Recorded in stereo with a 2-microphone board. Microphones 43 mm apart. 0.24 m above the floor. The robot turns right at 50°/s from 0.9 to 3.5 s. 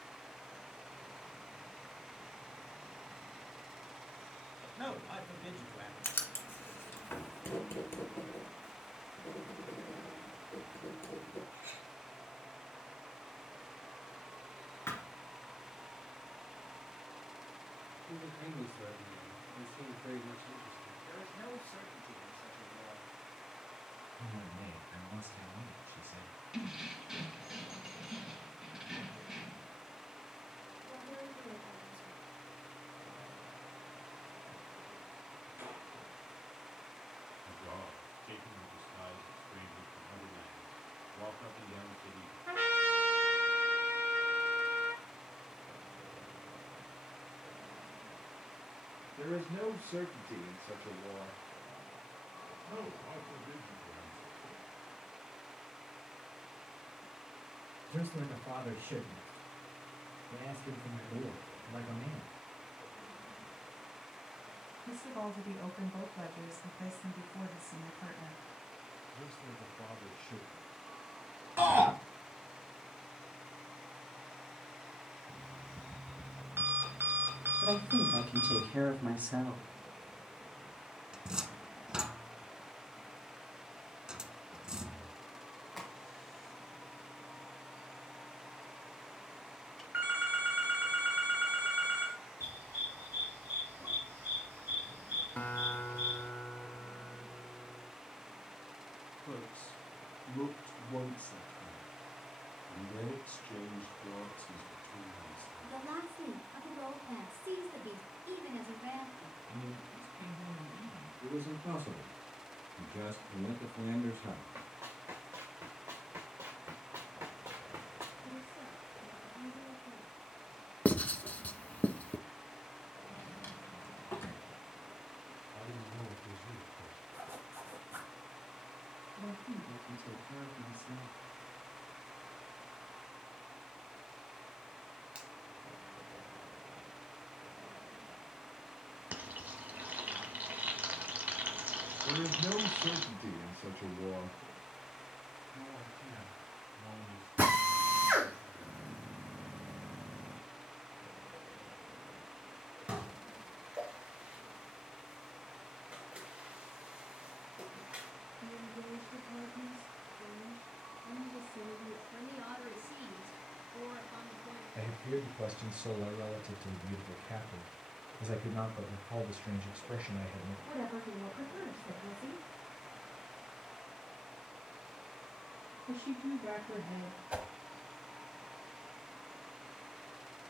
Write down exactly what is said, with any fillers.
No, I forbid you to act. He was angry certainly. He seems very much interested. There is no certainty in such a law. Oh, no, no, and once I know it, she said. A dog, taking the disguise of strangers from other lands, walked up and down the city. There is no certainty in such a war. No, I forbid you to answer. Just like a father shouldn't. They ask him for my lord, like a man. Mister Balderby opened both ledgers and placed them before the senior partner. Just like a father shouldn't. Ah! But I think I can take care of myself. Clerks looked once at her, and then exchanged glances between themselves. The lassie of a roll pass seized the beast even as a ram. I mean, it was impossible. He just went to Flanders house. I didn't know it was you. But I think I can take care of myself. There is no certainty in such a war. No, I can't. No, I had feared the question Sola relative to the beautiful captive, as I could not but recall the strange expression I had made. Whatever he will prefer, said Lizzie. As she drew back her head,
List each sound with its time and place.
4.6 s a man speaking: 5° right (ahead or behind), 1.2 m
6.0 s writing: 65° left (ahead or behind), 1.5 m
11.5 s a clink: 80° right, 5.5 m
14.9 s a thud: 80° left, 1.1 m
18.1 s a man speaking: 70° right (ahead or behind), 3.5 m
21.1 s a man speaking: 50° left (ahead or behind), 2.5 m
24.2 s a man speaking: 70° right (ahead or behind), 4.5 m
26.5 s keys jangling: 15° right (ahead or behind), 1.7 m
30.8 s a woman speaking: 35° right (ahead or behind), 1.8 m
35.6 s a gunshot: 70° right (ahead or behind), 3.5 m
37.5 s a man speaking: 50° right (ahead or behind), 3 m
42.5 s a trumpet: 65° right (ahead or behind), 4 m
49.2 s a man speaking: 75° right (ahead or behind), 4.5 m
52.5 s a man speaking: 70° right (ahead or behind), 4.5 m
57.9 s a man speaking: 75° right (ahead or behind), 4 m
64.9 s a woman speaking: 15° right (ahead or behind), 1.5 m
69.1 s a man speaking: 20° left (ahead or behind), 1.1 m
71.6 s a shout: 55° right (ahead or behind), 2.5 m
75.3 s an alarm clock: 70° right (ahead or behind), 2 m
77.6 s a woman speaking: 40° right (ahead or behind), 1.7 m
81.1 s a cupboard door: 20° right (ahead or behind), 0.6 m
85.8 s a crack: centre (ahead or behind), 1.5 m
89.9 s a phone ringing: 45° right (ahead or behind), 1.6 m
92.4 s a dog barking: 80° right, 4 m
95.4 s a guitar: 40° left (ahead or behind), 0.6 m
99.3 s a man speaking: 35° left (ahead or behind), 1.6 m
105.6 s a woman speaking: 65° right (ahead or behind), 3 m
109.5 s a man speaking: 65° right (ahead or behind), 5 m
111.2 s a man speaking: 70° right (ahead or behind), 3.5 m
114.5 s running footsteps: 85° right, 3 m; by 118.1 s 80° right, 1.2 m
118.2 s a woman speaking: 75° right (ahead or behind), 5 m
120.8 s writing: 35° left (ahead or behind), 0.6 m
123.1 s a drawer: 65° left (ahead or behind), 1.4 m
125.5 s a man speaking: 35° right (ahead or behind), 1.4 m
127.1 s a zipper: 65° right (ahead or behind), 3 m
129.2 s a woman speaking: 50° right (ahead or behind), 3 m
135.2 s a finger snap: 25° right (ahead or behind), 1.1 m
139.1 s frying: 45° right (ahead or behind), 1.0 m
142.1 s a man speaking: 65° right (ahead or behind), 4.5 m
145.5 s a man speaking: 30° right (ahead or behind), 1.7 m
147.4 s a drill: 55° right (ahead or behind), 3 m
152.9 s dishes clattering: 30° right (ahead or behind), 2 m
158.4 s a woman speaking: 75° right (ahead or behind), 5.5 m
162.1 s a woman speaking: 55° right (ahead or behind), 2.5 m
164.8 s a man speaking: 30° right (ahead or behind), 1.3 m
170.7 s a woman speaking: 65° right (ahead or behind), 3.5 m
175.9 s a woman speaking: 70° right (ahead or behind), 3.5 m
177.3 s a whoosh: 30° right (ahead or behind), 0.8 m